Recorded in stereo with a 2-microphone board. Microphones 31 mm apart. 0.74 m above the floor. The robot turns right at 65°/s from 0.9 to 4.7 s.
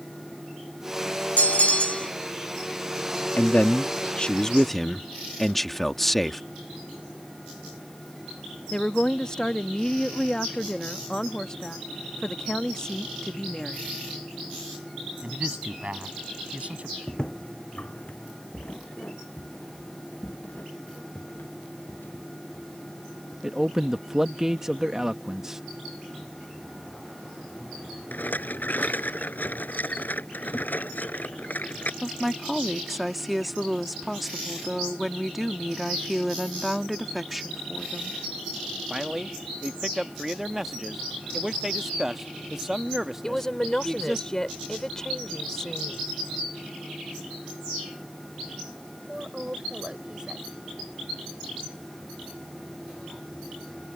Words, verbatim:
And then she was with him, and she felt safe. They were going to start immediately after dinner on horseback for the county seat to be married. And it is too bad. You're such a... It opened the floodgates of their eloquence. Of my colleagues, I see as little as possible, though when we do meet, I feel an unbounded affection for them. Finally, we picked up three of their messages, in which they discussed, with some nervousness, it was a monotonous yet ever-changing scene. Poor old fellow, he said.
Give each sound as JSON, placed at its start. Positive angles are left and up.
{"t": 1.4, "sound": "a bell", "azimuth_deg": 110}
{"t": 3.4, "sound": "a man speaking", "azimuth_deg": 85}
{"t": 8.7, "sound": "a woman speaking", "side_deg": 25}
{"t": 15.2, "sound": "a man speaking", "side_deg": -50}
{"t": 17.1, "sound": "footsteps", "side_deg": 30}
{"t": 23.4, "sound": "a man speaking", "side_deg": -15}
{"t": 28.1, "sound": "a rattle", "side_deg": 75}
{"t": 32.0, "sound": "a woman speaking", "side_deg": 0}
{"t": 38.9, "sound": "a man speaking", "side_deg": -15}
{"t": 43.2, "sound": "a woman speaking", "side_deg": 15}
{"t": 49.1, "sound": "a woman speaking", "side_deg": -30}